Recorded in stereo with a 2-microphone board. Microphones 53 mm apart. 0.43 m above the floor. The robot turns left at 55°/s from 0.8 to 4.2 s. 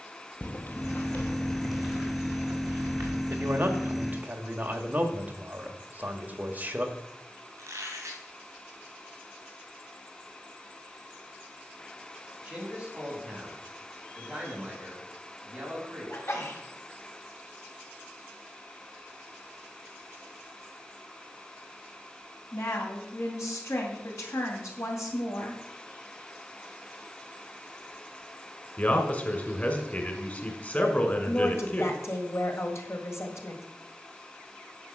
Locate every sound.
0.4 s footsteps: 35° left (ahead or behind), 0.8 m; by 3.2 s 75° right (ahead or behind), 3 m
3.3 s a man speaking: 90° right, 1.3 m; by 7.0 s 140° right, 1.3 m
7.6 s a squeak: 70° right (ahead or behind), 2.5 m
12.4 s a man speaking: 20° right (ahead or behind), 3.5 m
16.1 s a sneeze: 65° left (ahead or behind), 2.5 m
22.5 s a woman speaking: 70° left (ahead or behind), 2.5 m
28.8 s a man speaking: 35° left (ahead or behind), 1.8 m
31.3 s a woman speaking: 60° left (ahead or behind), 1.7 m